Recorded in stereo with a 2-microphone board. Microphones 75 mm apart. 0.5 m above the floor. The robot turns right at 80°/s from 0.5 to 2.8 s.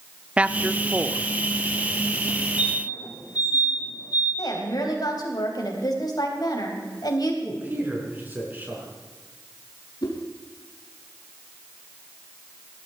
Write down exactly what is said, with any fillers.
Chapter four. They have merely gone to work in a businesslike manner, and you... Oh, Peter, she said, shocked.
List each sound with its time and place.
0.4 s a man speaking: 20° right (ahead or behind), 0.7 m
2.3 s a fire alarm: 60° left (ahead or behind), 5.5 m; by 4.3 s 65° left (ahead or behind), 5.5 m
4.4 s a woman speaking: 60° left (ahead or behind), 3.5 m
7.4 s a man speaking: 30° right (ahead or behind), 5 m
10.0 s a whoosh: 60° left (ahead or behind), 2.5 m